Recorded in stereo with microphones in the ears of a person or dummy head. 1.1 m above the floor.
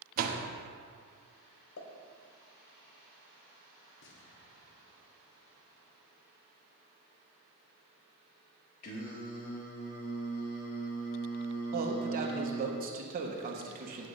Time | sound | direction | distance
0.2 | a door slam | 50° right (ahead or behind) | 1.0 m
1.8 | a pop | 60° left (ahead or behind) | 1.5 m
4.0 | an explosion | 70° left (ahead or behind) | 1.1 m
8.8 | singing | 50° left (ahead or behind) | 1.9 m
11.7 | a man speaking | 45° right (ahead or behind) | 1.2 m